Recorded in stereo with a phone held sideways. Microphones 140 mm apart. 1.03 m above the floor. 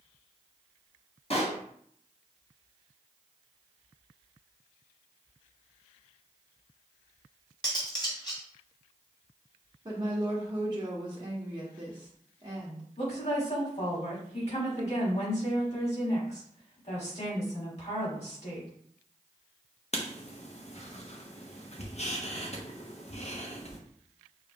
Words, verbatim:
But my lord Hojo was angry at this, and... Look to thyself, Falworth. He cometh again Wednesday or Thursday next. Thou standest in a parlous state.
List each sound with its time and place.
1.3 s a pop: 50° left (ahead or behind), 1.4 m
7.6 s cutlery clinking: 30° left (ahead or behind), 1.1 m
9.8 s a woman speaking: 30° right (ahead or behind), 1.4 m
13.0 s a woman speaking: 50° left (ahead or behind), 3 m
19.9 s writing: 50° left (ahead or behind), 0.9 m